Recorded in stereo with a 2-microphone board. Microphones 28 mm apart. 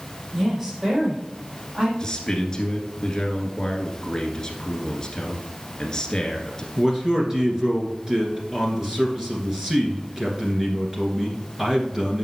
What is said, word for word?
Yes, very. I spit into it, the General inquired with grave disapproval in his tone, and stared up to What your Diego did on the surface of the sea, Captain Nemo told me, I've done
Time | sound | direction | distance
0.3 | a woman speaking | 20° right (ahead or behind) | 4 m
2.0 | a man speaking | 25° left (ahead or behind) | 1.6 m
6.8 | a man speaking | 20° right (ahead or behind) | 1.7 m